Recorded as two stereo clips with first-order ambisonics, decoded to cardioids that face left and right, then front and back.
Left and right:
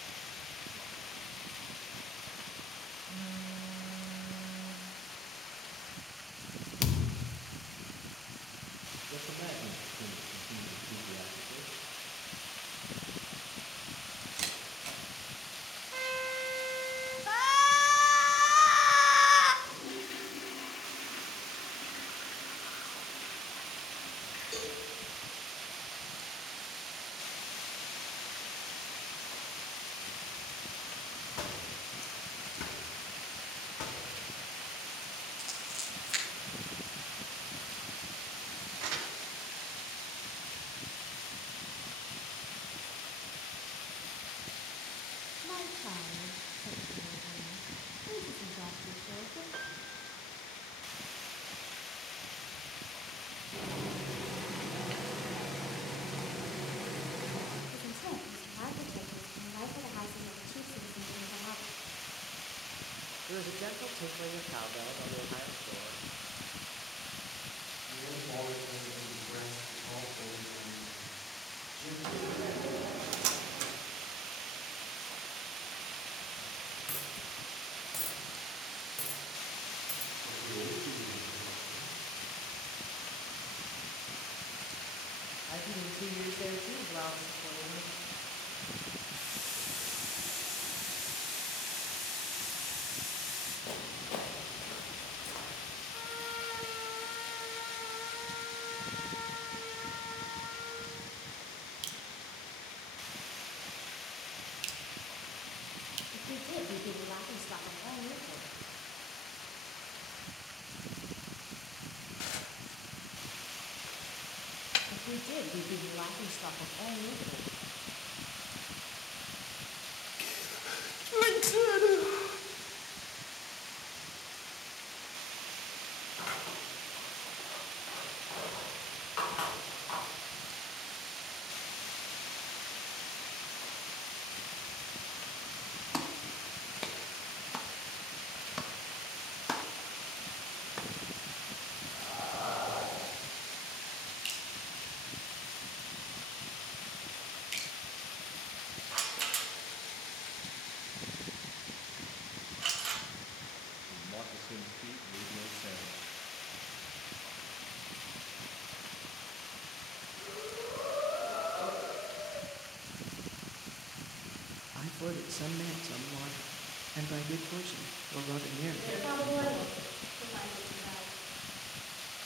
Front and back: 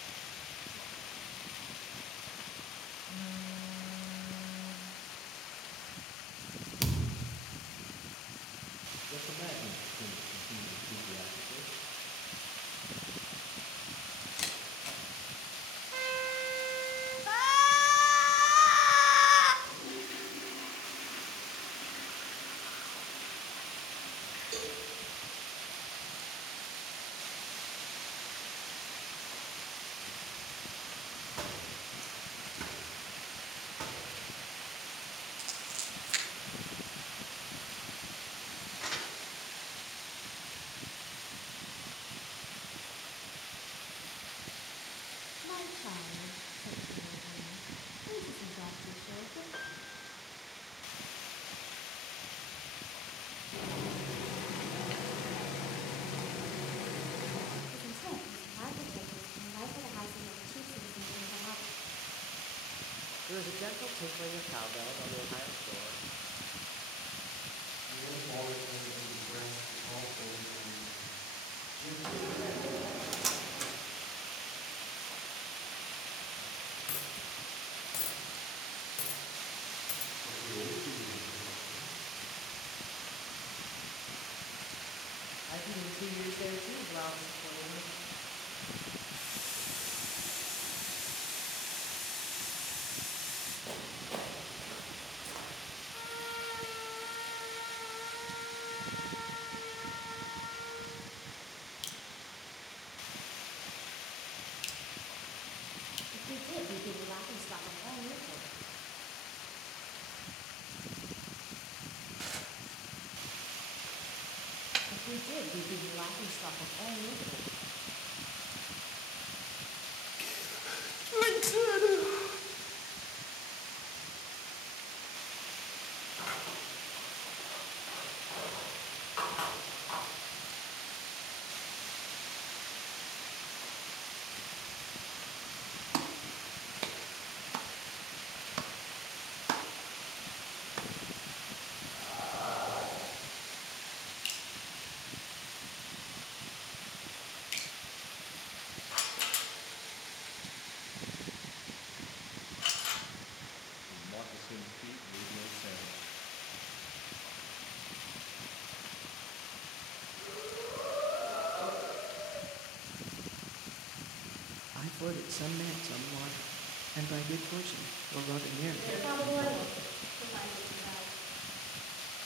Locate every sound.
0.7 s a phone buzzing: 35° right, 1.1 m
6.8 s a thud: 95° left, 0.5 m
9.1 s a man speaking: 85° right, 1.4 m
14.4 s a camera shutter: 40° right, 1.6 m
15.9 s a trumpet: 155° right, 1.7 m
17.3 s a shout: 25° left, 0.8 m
19.6 s a toilet flushing: 45° left, 1.2 m
24.5 s a cowbell: 175° left, 2.5 m
31.4 s a door slam: 125° left, 1.3 m
35.4 s scissors: 165° left, 4.5 m
38.8 s crumpling: 85° right, 2 m
45.4 s a woman speaking: 5° left, 1.1 m
49.5 s a piano: 75° right, 1.1 m
53.5 s boiling: 5° right, 1.5 m
57.7 s a woman speaking: 65° left, 1.5 m
63.3 s a man speaking: 115° right, 0.9 m
67.9 s a man speaking: 70° left, 6 m
72.0 s a door slam: 105° right, 1.4 m
76.9 s a dropped coin: straight ahead, 1.8 m
80.2 s a man speaking: 85° right, 3 m
85.5 s a woman speaking: 25° left, 1.5 m
89.1 s a running tap: 35° left, 6 m
93.7 s footsteps: 85° left, 1.7 m; by 95.8 s 130° left, 2.5 m
95.9 s a trumpet: 50° left, 4 m
101.8 s dripping: 60° right, 1.2 m
106.1 s a woman speaking: 110° left, 1.7 m
112.2 s dishes clattering: 110° left, 1.0 m
114.9 s a woman speaking: 100° left, 1.3 m
120.2 s a sneeze: 55° left, 0.6 m
126.2 s scissors: 50° left, 3.5 m
135.9 s a clap: 175° left, 0.8 m
141.9 s breathing: 30° left, 5 m
144.2 s dripping: 5° right, 3.5 m
148.9 s a rattle: 30° right, 0.9 m
153.9 s a man speaking: 20° left, 0.9 m
160.2 s breathing: 55° left, 6 m
164.8 s a man speaking: 145° right, 0.7 m
168.7 s a woman speaking: 160° right, 3.5 m